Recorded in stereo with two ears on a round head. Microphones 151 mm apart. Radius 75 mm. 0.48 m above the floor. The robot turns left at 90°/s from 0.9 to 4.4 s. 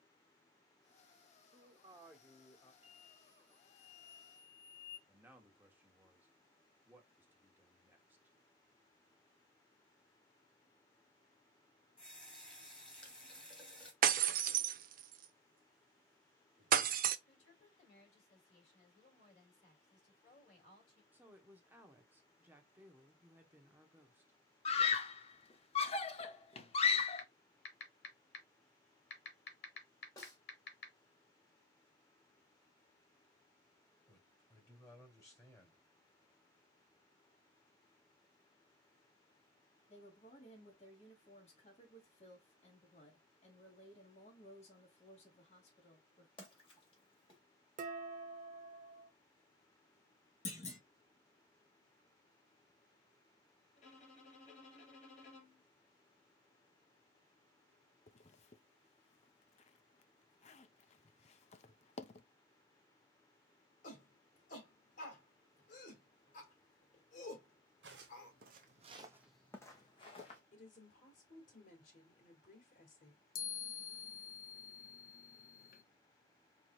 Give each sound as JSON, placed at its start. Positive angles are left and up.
{"t": 1.5, "sound": "a man speaking", "azimuth_deg": -115, "distance_m": 1.5}
{"t": 2.8, "sound": "an explosion", "azimuth_deg": -120, "distance_m": 2.0}
{"t": 5.1, "sound": "a man speaking", "side_deg": -15, "distance_m": 1.2}
{"t": 12.0, "sound": "a running tap", "side_deg": 5, "distance_m": 2.0}
{"t": 14.0, "sound": "breaking glass", "side_deg": -55, "distance_m": 0.6}
{"t": 17.3, "sound": "a woman speaking", "side_deg": 45, "distance_m": 3.0}
{"t": 21.1, "sound": "a woman speaking", "side_deg": -10, "distance_m": 0.9}
{"t": 24.6, "sound": "a scream", "side_deg": 35, "distance_m": 0.8}
{"t": 27.2, "sound": "typing on a keyboard", "side_deg": 75, "distance_m": 1.9}
{"t": 30.2, "sound": "a snare drum", "side_deg": 20, "distance_m": 1.5}
{"t": 34.1, "sound": "a man speaking", "side_deg": 20, "distance_m": 2.5}
{"t": 39.9, "sound": "a woman speaking", "side_deg": 40, "distance_m": 2.5}
{"t": 46.4, "sound": "a splash", "side_deg": 30, "distance_m": 2.5}
{"t": 47.8, "sound": "dishes clattering", "side_deg": -50, "distance_m": 0.9}
{"t": 50.5, "sound": "a clunk", "side_deg": 40, "distance_m": 2.0}
{"t": 53.8, "sound": "a violin", "side_deg": 45, "distance_m": 3.0}
{"t": 58.1, "sound": "a zipper", "side_deg": 40, "distance_m": 0.5}
{"t": 63.8, "sound": "a shout", "side_deg": 50, "distance_m": 2.0}
{"t": 67.8, "sound": "footsteps", "side_deg": -75, "distance_m": 1.7}
{"t": 70.5, "sound": "a woman speaking", "side_deg": 50, "distance_m": 2.0}
{"t": 73.3, "sound": "a chime", "side_deg": 50, "distance_m": 0.7}